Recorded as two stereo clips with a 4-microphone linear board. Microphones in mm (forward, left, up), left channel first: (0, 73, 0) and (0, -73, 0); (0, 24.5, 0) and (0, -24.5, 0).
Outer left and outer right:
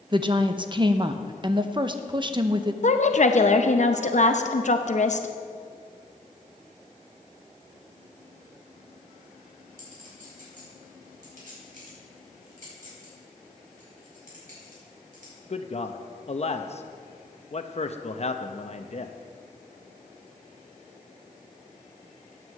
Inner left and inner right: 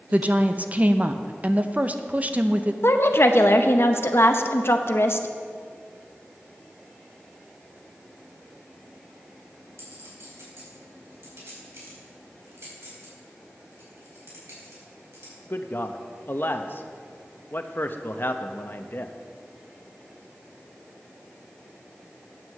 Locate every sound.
0.1 s a woman speaking: 35° right (ahead or behind), 0.6 m
2.8 s a woman speaking: 55° left (ahead or behind), 0.7 m
9.8 s a clink: 65° right (ahead or behind), 4.5 m
15.5 s a man speaking: 45° left (ahead or behind), 0.6 m